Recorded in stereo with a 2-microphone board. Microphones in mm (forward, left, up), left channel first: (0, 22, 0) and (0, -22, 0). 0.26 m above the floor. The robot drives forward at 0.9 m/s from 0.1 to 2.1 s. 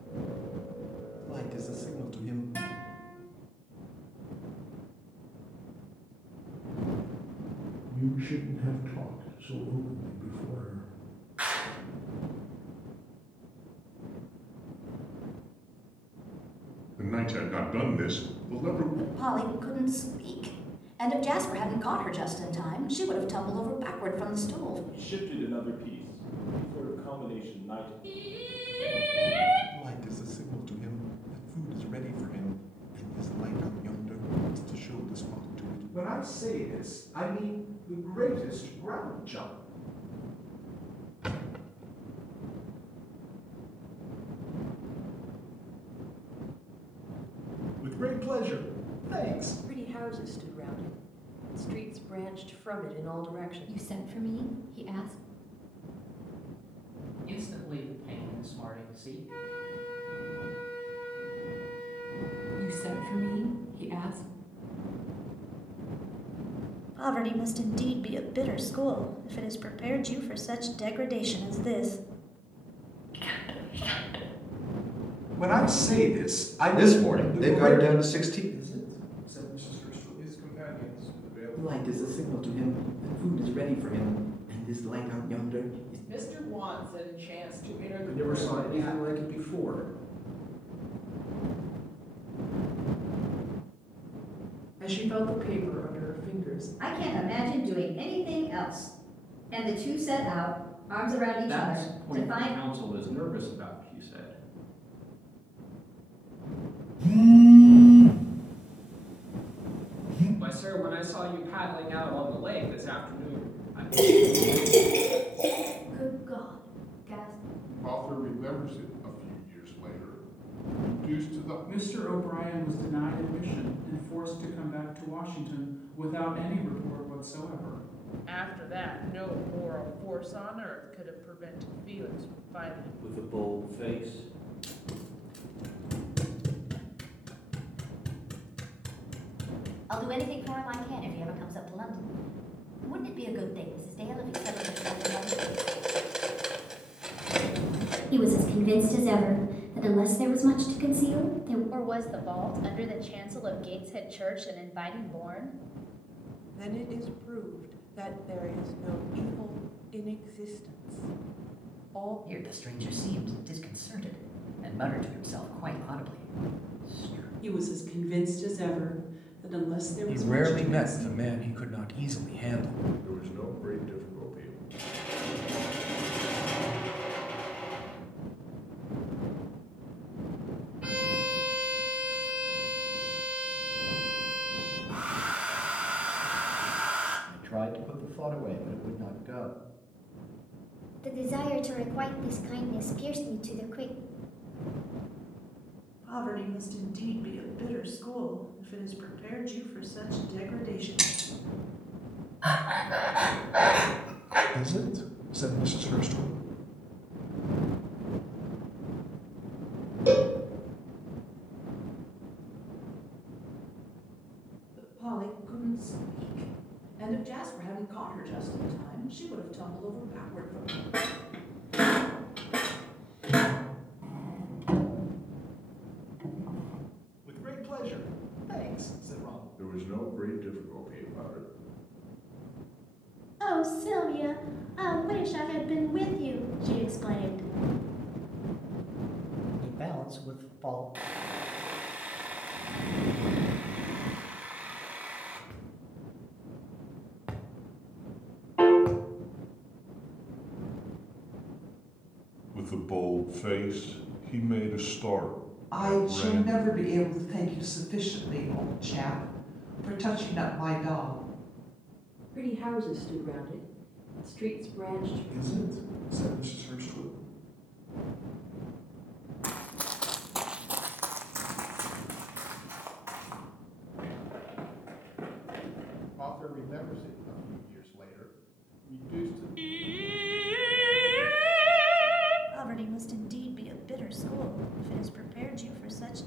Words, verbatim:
Like is a signal to him. You shouldn't have talked so openly before her. The knights had not done this, the leper... But Polly couldn't speak. And if Jasper hadn't caught her just in time, she would have tumbled over backward from the stove. He shifted another piece. Some sort of combination knight. Light is a signal to him that food is ready for him, and his light up yonder wants to show the spot to it. When I say this, I mean the greatest ground jump. With great pleasure. Thanks. Pretty houses stood round it. Streets branched from it in all directions. You sent for me? He asked. Instantly the pain and smarting to see. You sent for me? He asked. Poverty must indeed be a bitter school, if it has prepared you for such degradation as this. When I say this, I... This morning, they've got her down to sixteen. Is it? Said Missus Driscoll. His companions available. Light is a signal to him that food is ready for him, and this light out yonder is... Mister wants a chance to enter the... I never saw anything like it before. As she felt the paper under her fingers. I can't imagine doing anything else. And the two set out, arms around each That's other, to find... The council is nervous about, she said. Why, sir, when I saw you paddling out on the lake this afternoon, I... Good God, gasped. Arthur remembers it a few years later. Reduced to the... Mister O'Brien was denied admission and forced to come back to Washington without any report whatsoever. After that, no moral force on earth could have prevented Felix from fighting. With a bold face. I'll do anything for him I can if he ever comes up to London. Wouldn't it be a good thing, Missus Dale, if he settled He was as convinced as ever that unless there was much to conceal, there... Or was the vault under the chancel of Gateshead Church an inviting bourne? Then it is proved that there is no evil in existence. All... Here the stranger seemed disconcerted and muttered to himself quite audibly. He was as convinced as ever that unless there was... He rarely met a man he could not easily handle. There was no great difficulty. I tried to put the thought away, but it would not go. The desire to requite this kindness pierced me to the quick. Poverty must indeed be a bitter school, if it has prepared you for such degradation. Is it? Said Missus Hurstwell. But Polly couldn't speak, and if Jasper hadn't caught her just in time, she would have tumbled over backward from her. There was no great difficulty about it. Oh, Sylvia, I wish I had been with you, she exclaimed. He balanced with fall. With a bold face, he made a start. I shall never be able to thank you sufficiently, old chap, for touching up my doll. Pretty houses stood round it. Streets branched. Is it? Said Missus Hurstwell. Arthur remembers it a few years later. Reduced to... Poverty must indeed be a bitter school, if it has prepared you for such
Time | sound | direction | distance
1.2 | a man speaking | 10° left (ahead or behind) | 1.6 m
2.5 | a guitar | 45° left (ahead or behind) | 1.9 m
7.9 | a man speaking | 45° right (ahead or behind) | 2.5 m
11.4 | a clap | 35° right (ahead or behind) | 3.5 m
17.0 | a man speaking | 25° right (ahead or behind) | 3 m
19.0 | a woman speaking | 15° left (ahead or behind) | 1.8 m
24.9 | a man speaking | 75° left (ahead or behind) | 4.5 m
28.0 | singing | 90° right | 3 m
29.7 | a man speaking | 20° left (ahead or behind) | 1.3 m
35.9 | a man speaking | 50° left (ahead or behind) | 3 m
41.2 | a thud | 20° right (ahead or behind) | 1.4 m
47.8 | a man speaking | 65° right (ahead or behind) | 2.5 m
49.7 | a woman speaking | 5° left (ahead or behind) | 1.4 m
53.7 | a woman speaking | 5° right (ahead or behind) | 1.1 m
57.3 | a man speaking | 35° right (ahead or behind) | 1.8 m
59.3 | a flute | 50° left (ahead or behind) | 2 m
62.6 | a woman speaking | 55° right (ahead or behind) | 1.9 m
67.0 | a woman speaking | 10° left (ahead or behind) | 0.9 m
73.1 | whispering | 45° left (ahead or behind) | 2.5 m
75.4 | a man speaking | 15° right (ahead or behind) | 1.9 m
76.7 | a man speaking | 15° left (ahead or behind) | 2 m
78.5 | a man speaking | 55° left (ahead or behind) | 4 m
80.2 | a man speaking | 20° left (ahead or behind) | 3.5 m
81.6 | a man speaking | 30° right (ahead or behind) | 3 m
86.1 | a woman speaking | 55° right (ahead or behind) | 5 m
88.1 | a man speaking | 60° left (ahead or behind) | 3 m
94.8 | a woman speaking | 10° left (ahead or behind) | 4 m
96.8 | a woman speaking | 45° right (ahead or behind) | 3.5 m
101.5 | a man speaking | 60° right (ahead or behind) | 3 m
107.0 | a phone buzzing | 15° right (ahead or behind) | 4.5 m
110.4 | a man speaking | 60° right (ahead or behind) | 3.5 m
113.9 | a splash | 75° left (ahead or behind) | 2 m
115.8 | a woman speaking | centre (ahead or behind) | 2.5 m
117.7 | a man speaking | 5° left (ahead or behind) | 2.5 m
121.7 | a woman speaking | 60° left (ahead or behind) | 4.5 m
128.3 | a woman speaking | 10° right (ahead or behind) | 1.2 m
133.0 | a man speaking | 50° left (ahead or behind) | 4 m
134.6 | tape being pulled | 25° left (ahead or behind) | 1.9 m
139.9 | a woman speaking | 30° right (ahead or behind) | 2 m
144.3 | cutlery clinking | 15° right (ahead or behind) | 1.0 m
148.1 | a woman speaking | 35° right (ahead or behind) | 3 m
151.7 | a woman speaking | 25° right (ahead or behind) | 1.0 m
156.6 | a woman speaking | 10° left (ahead or behind) | 1.0 m
162.3 | a man speaking | 35° right (ahead or behind) | 1.7 m
167.4 | a woman speaking | 5° left (ahead or behind) | 4.5 m
170.1 | a man speaking | 20° left (ahead or behind) | 0.9 m
173.0 | a man speaking | 20° left (ahead or behind) | 1.9 m
174.7 | dishes clattering | 40° left (ahead or behind) | 3.5 m
180.8 | a violin | 30° right (ahead or behind) | 4.5 m
184.9 | a hair dryer | 35° right (ahead or behind) | 1.9 m
187.3 | a man speaking | 40° right (ahead or behind) | 1.8 m
191.0 | a woman speaking | 25° left (ahead or behind) | 1.3 m
196.0 | a woman speaking | 60° left (ahead or behind) | 3 m
201.0 | breaking glass | 15° right (ahead or behind) | 1.3 m
202.4 | breathing | 30° right (ahead or behind) | 1.6 m
204.5 | a man speaking | 25° right (ahead or behind) | 1.0 m
210.1 | a cowbell | 70° right (ahead or behind) | 2.5 m
214.8 | a woman speaking | 25° left (ahead or behind) | 5 m
220.7 | a squeak | 35° left (ahead or behind) | 1.3 m
224.0 | a sliding door | 55° right (ahead or behind) | 1.0 m
227.2 | a man speaking | 40° left (ahead or behind) | 2.5 m
229.6 | a man speaking | 30° left (ahead or behind) | 3.5 m
233.4 | a woman speaking | 20° left (ahead or behind) | 1.7 m
239.6 | a man speaking | 25° left (ahead or behind) | 1.1 m
240.9 | sawing | 40° right (ahead or behind) | 1.3 m
245.5 | a thud | 35° right (ahead or behind) | 1.4 m
248.6 | a piano | 45° left (ahead or behind) | 1.0 m
252.5 | a man speaking | 30° left (ahead or behind) | 1.0 m
255.7 | a woman speaking | 20° left (ahead or behind) | 1.6 m
262.4 | a woman speaking | 15° right (ahead or behind) | 4 m
265.3 | a man speaking | 75° right (ahead or behind) | 5 m
269.4 | running footsteps | 50° left (ahead or behind) | 1.0 m
276.1 | a man speaking | 35° left (ahead or behind) | 1.1 m
279.6 | singing | 35° right (ahead or behind) | 0.6 m
282.5 | a woman speaking | 5° right (ahead or behind) | 1.1 m